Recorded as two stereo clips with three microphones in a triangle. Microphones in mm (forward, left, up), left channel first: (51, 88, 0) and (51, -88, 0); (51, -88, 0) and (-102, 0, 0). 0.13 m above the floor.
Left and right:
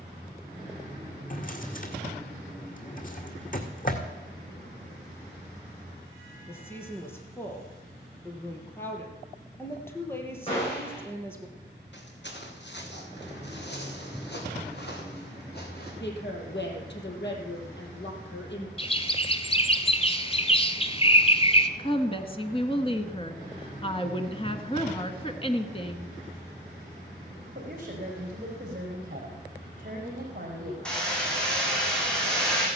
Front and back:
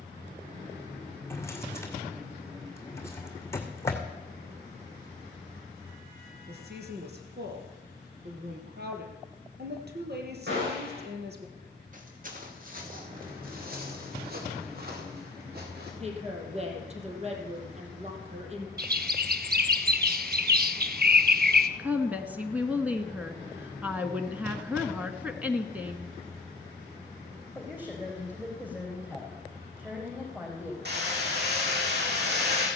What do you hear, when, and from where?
1.3 s a drawer: 45° left, 2 m
6.5 s a woman speaking: 165° left, 3.5 m
10.5 s a gunshot: 145° left, 9 m
11.9 s footsteps: 105° left, 4 m; by 15.9 s 120° left, 6 m
16.0 s a woman speaking: 100° left, 4 m
18.8 s a bird: 140° left, 1.0 m
21.8 s a woman speaking: 75° left, 1.4 m
27.6 s a woman speaking: 130° right, 4 m
30.9 s hammering: 175° left, 4.5 m